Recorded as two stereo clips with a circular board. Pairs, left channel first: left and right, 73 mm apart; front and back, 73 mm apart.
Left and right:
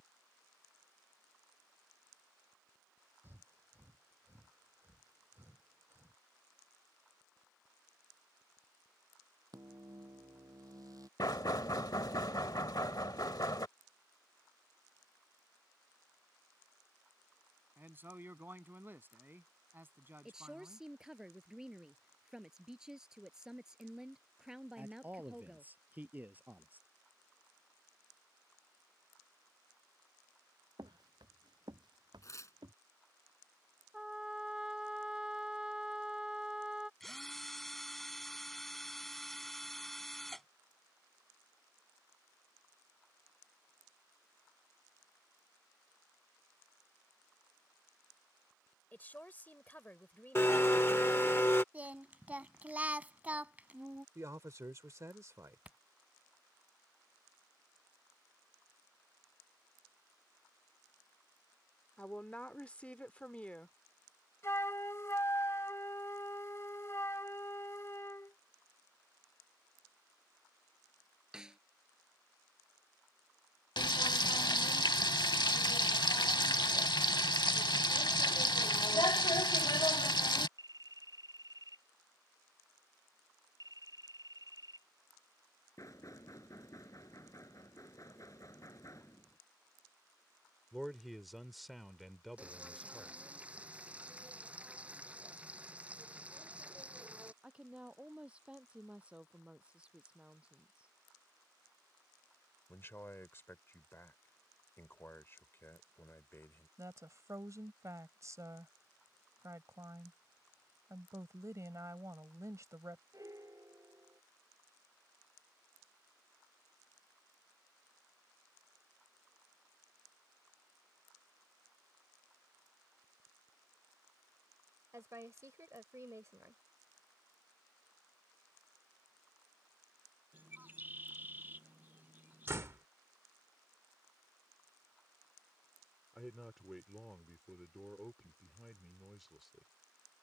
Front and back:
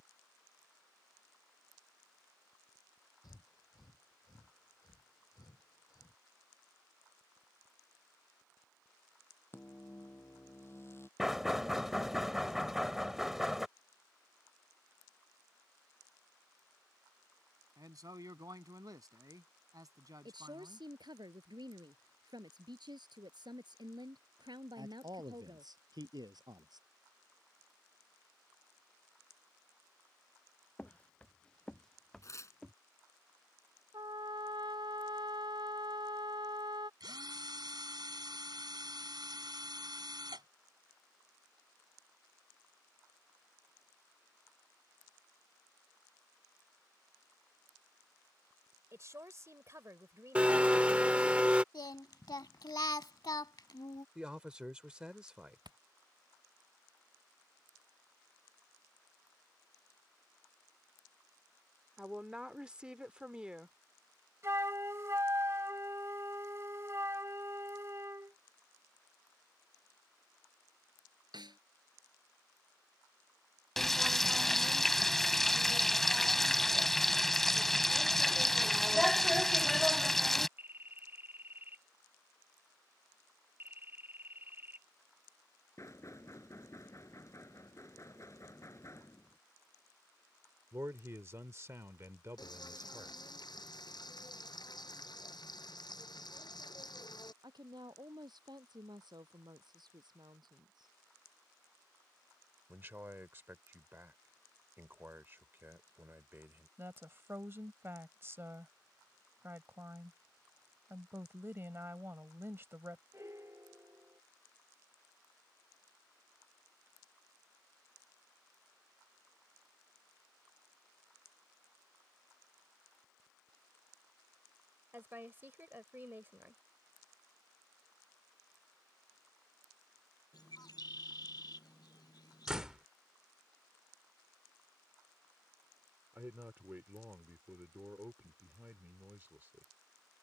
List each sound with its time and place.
3.2 s breathing: 30° right
9.5 s a microwave: 55° right
11.2 s knocking: 95° left
17.8 s a man speaking: 150° right
20.2 s a woman speaking: 170° right
24.8 s a man speaking: 155° right
30.8 s footsteps: 75° right; by 32.7 s 85° right
32.2 s tearing paper: 45° left
33.9 s a trumpet: 170° right
37.0 s a drill: 175° left
48.9 s a woman speaking: 150° left
50.4 s a blender: 115° left
51.7 s singing: 20° right
54.1 s a man speaking: 105° right
55.6 s hammering: 165° right
62.0 s a woman speaking: 125° left
64.4 s a flute: 135° left
71.3 s a snare drum: 170° right
73.8 s frying: 85° left
80.6 s a phone ringing: 115° right
85.8 s knocking: 45° left
90.7 s a man speaking: straight behind
92.4 s frying: 20° right
97.4 s a woman speaking: 165° right
102.7 s a man speaking: 135° left
106.8 s a woman speaking: 130° right
113.1 s a piano: 130° right
124.9 s a woman speaking: 125° right
130.3 s a bird: 25° right
132.5 s a door slam: 105° right
136.1 s a man speaking: 175° right